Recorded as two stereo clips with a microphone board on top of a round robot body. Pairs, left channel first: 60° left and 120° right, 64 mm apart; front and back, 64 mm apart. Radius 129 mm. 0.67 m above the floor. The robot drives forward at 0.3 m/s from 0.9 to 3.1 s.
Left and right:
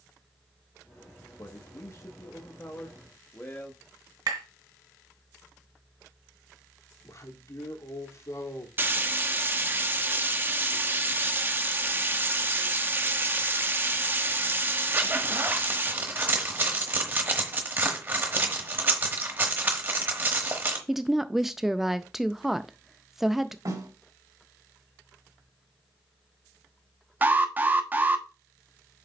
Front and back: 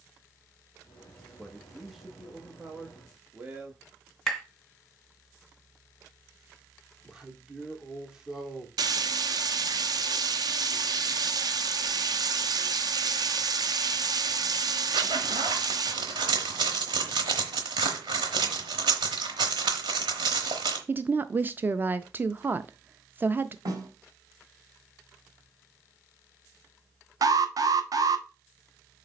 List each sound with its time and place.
1.4 s a man speaking: 85° left, 1.2 m; by 3.8 s 115° left, 1.2 m
4.3 s tapping: 90° right, 0.9 m
7.0 s a man speaking: 100° left, 1.6 m
8.8 s frying: straight behind, 0.9 m
14.9 s a zipper: straight behind, 0.9 m
20.9 s a woman speaking: 160° left, 0.5 m
23.6 s a snare drum: 155° right, 4 m
27.2 s an alarm: straight behind, 1.1 m